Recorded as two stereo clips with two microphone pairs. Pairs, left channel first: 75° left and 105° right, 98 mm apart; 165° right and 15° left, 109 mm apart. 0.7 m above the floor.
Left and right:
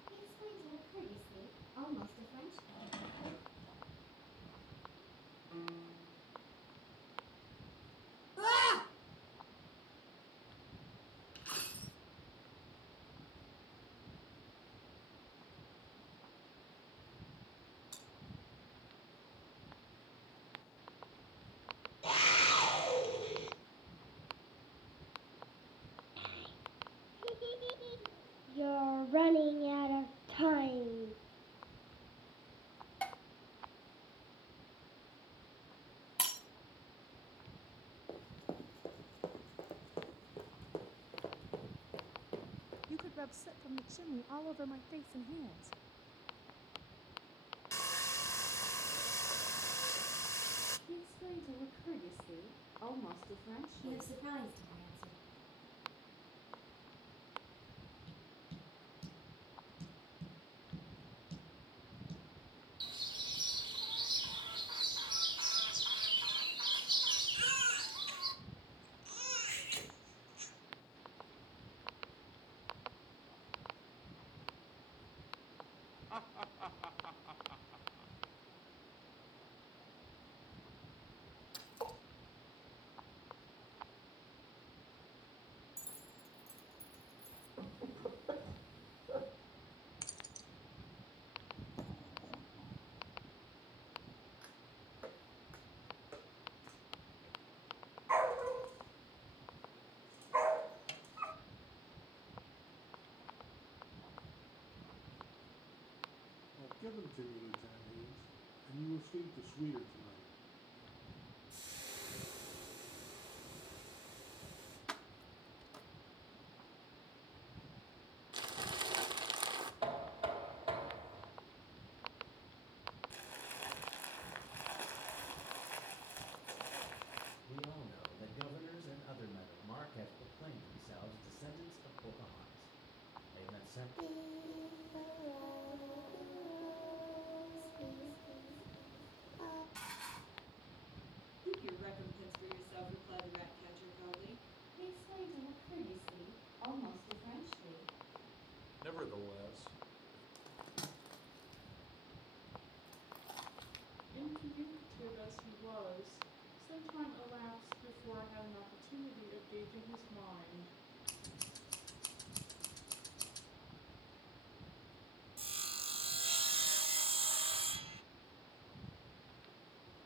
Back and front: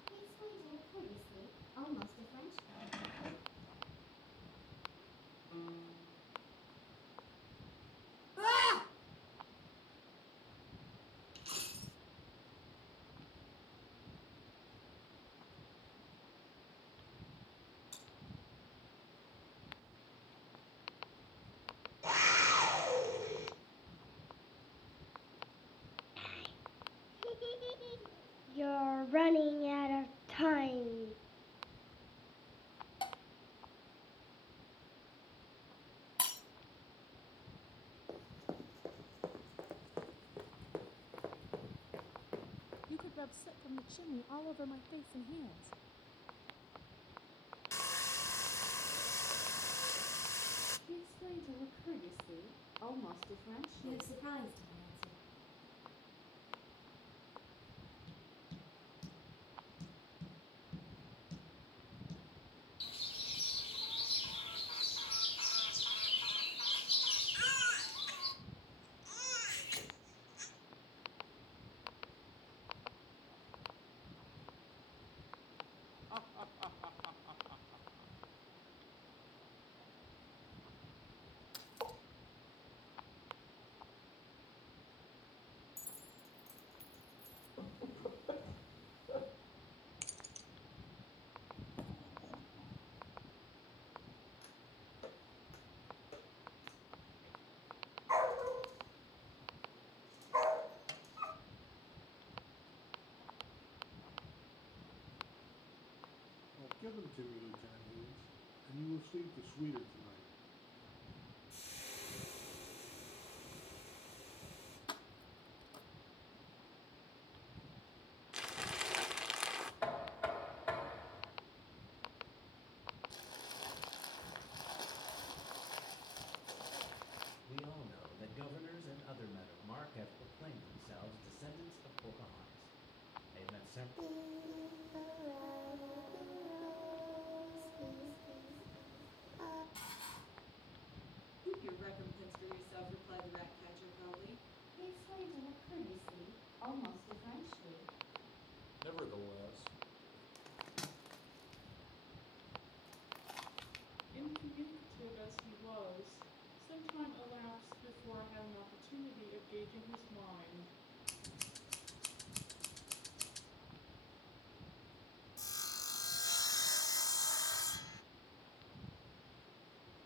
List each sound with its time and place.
0.1 s a woman speaking: 105° right, 5.5 m; by 2.6 s 130° right, 7 m
2.7 s a drawer: 115° left, 1.9 m
5.5 s a piano: 145° right, 1.4 m
8.4 s a scream: 120° left, 2.5 m
11.3 s a dropped coin: 5° left, 1.4 m
17.9 s chewing: 150° right, 9 m
22.0 s a scream: 75° left, 2.5 m
26.2 s a child speaking: 75° right, 1.2 m
33.0 s dishes clattering: 155° left, 0.7 m
36.2 s breaking glass: 60° left, 3 m
38.1 s running footsteps: 65° left, 1.3 m; by 42.8 s 90° left, 3.5 m
42.9 s a woman speaking: 150° right, 0.7 m
47.7 s sawing: 135° left, 0.6 m
50.9 s a woman speaking: 135° left, 1.6 m
53.8 s a woman speaking: 130° right, 6.5 m
58.1 s tapping: 115° right, 7 m
62.8 s a bird: 140° right, 2 m
67.3 s a baby crying: 105° right, 3 m
69.5 s cutlery clinking: 145° left, 3.5 m
76.1 s laughter: 25° right, 1.4 m
81.5 s a splash: 110° left, 4 m
85.8 s keys jangling: 75° left, 1.6 m
87.6 s laughter: 140° right, 1.8 m
90.0 s keys jangling: 30° left, 0.9 m
91.6 s footsteps: 120° left, 1.1 m; by 97.3 s 165° right, 3 m
98.1 s a dog barking: 40° right, 1.2 m
100.9 s a snare drum: 70° left, 1.1 m
106.6 s a man speaking: 130° left, 1.5 m
111.5 s frying: 145° right, 7.5 m
114.9 s keys jangling: 160° left, 0.9 m
118.3 s crumpling: 70° right, 1.2 m
119.8 s knocking: 90° right, 3 m
123.1 s crumpling: 145° left, 2 m
127.5 s a man speaking: 115° left, 3.5 m
134.0 s singing: 75° left, 1.7 m
139.8 s dishes clattering: 160° left, 3 m
141.4 s a woman speaking: 125° right, 8 m
144.8 s a woman speaking: 105° right, 4 m
148.8 s a man speaking: 170° left, 3 m
150.3 s a bell: 110° left, 1.4 m
154.1 s a woman speaking: 150° right, 9 m
161.1 s scissors: 110° left, 1.5 m
165.4 s sawing: 110° right, 0.5 m